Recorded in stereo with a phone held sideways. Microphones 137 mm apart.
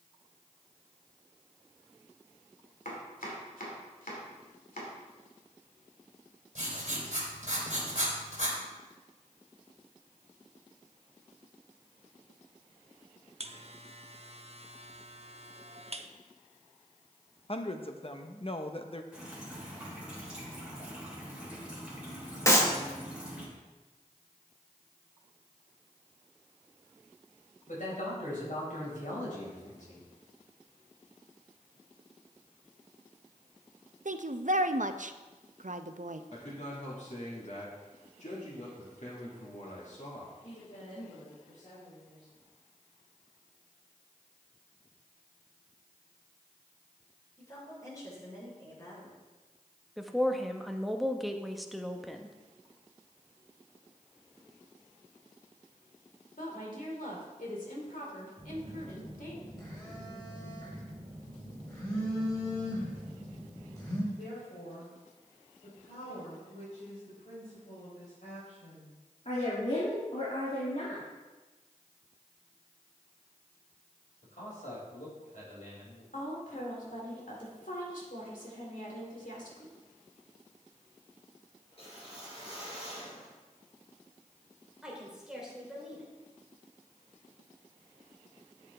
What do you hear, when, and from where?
2.9 s chopping: 85° left, 2.5 m
6.5 s writing: 60° right (ahead or behind), 3 m
13.4 s a buzzer: 50° right (ahead or behind), 0.6 m
17.5 s a woman speaking: 45° left (ahead or behind), 0.7 m
19.1 s dripping: 5° right (ahead or behind), 3.5 m
22.5 s a clap: 20° left (ahead or behind), 1.2 m
27.7 s a man speaking: 70° left (ahead or behind), 4.5 m
34.0 s a woman speaking: 65° right (ahead or behind), 0.5 m
36.3 s a man speaking: 60° left (ahead or behind), 1.9 m
40.4 s a woman speaking: 75° left (ahead or behind), 5 m
47.4 s a woman speaking: 25° left (ahead or behind), 4 m
50.0 s a woman speaking: centre (ahead or behind), 0.8 m
56.4 s a woman speaking: 85° left, 2.5 m
58.4 s a phone buzzing: 25° left (ahead or behind), 4.5 m
64.1 s a woman speaking: 65° left (ahead or behind), 3.5 m
69.2 s a woman speaking: 55° left (ahead or behind), 2 m
74.2 s a man speaking: 80° left, 5 m
76.1 s a woman speaking: 75° left (ahead or behind), 3 m
81.7 s a whoosh: 45° left (ahead or behind), 5 m
84.8 s a woman speaking: 5° right (ahead or behind), 3 m